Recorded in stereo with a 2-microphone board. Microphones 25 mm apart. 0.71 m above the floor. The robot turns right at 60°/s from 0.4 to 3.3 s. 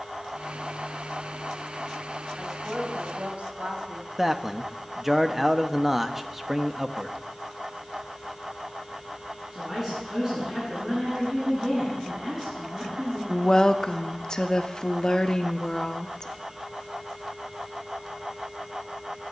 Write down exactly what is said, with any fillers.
Sapling, jarred out of the notch, springing upward. So I suppose I'll have to run after him again and ask him what he wants. Welcome to the flirting world.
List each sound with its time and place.
2.4 s a woman speaking: 160° right, 3.5 m; by 4.1 s 105° right, 3.5 m
4.2 s a man speaking: 15° right (ahead or behind), 0.7 m
9.5 s a woman speaking: 15° right (ahead or behind), 8 m
13.3 s a woman speaking: 30° left (ahead or behind), 0.7 m